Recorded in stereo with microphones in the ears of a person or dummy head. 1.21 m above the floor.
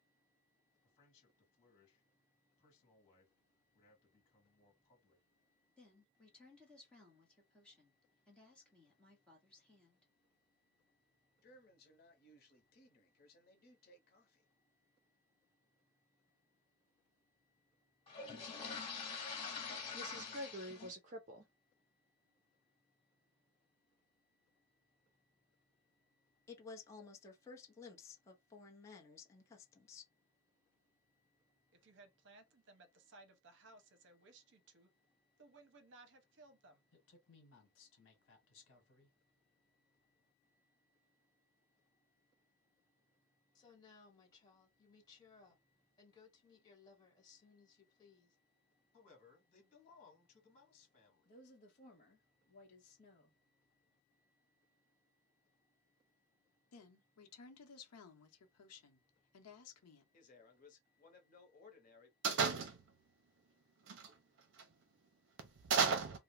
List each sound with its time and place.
0.8 s a man speaking: 25° left (ahead or behind), 1.6 m
5.8 s a woman speaking: 5° left (ahead or behind), 1.0 m
11.4 s a man speaking: 45° left (ahead or behind), 0.9 m
18.1 s a toilet flushing: 30° left (ahead or behind), 1.4 m
19.9 s a woman speaking: 40° right (ahead or behind), 0.6 m
26.5 s a woman speaking: 15° left (ahead or behind), 0.7 m
31.7 s a woman speaking: 60° right (ahead or behind), 0.7 m
36.9 s a man speaking: 65° left (ahead or behind), 1.3 m
43.5 s a woman speaking: 25° left (ahead or behind), 1.5 m
48.9 s a man speaking: 35° left (ahead or behind), 1.4 m
51.2 s a woman speaking: 40° left (ahead or behind), 0.8 m
56.7 s a woman speaking: 85° left, 0.8 m
60.1 s a man speaking: 40° left (ahead or behind), 0.8 m
62.2 s a door slam: 70° right (ahead or behind), 0.6 m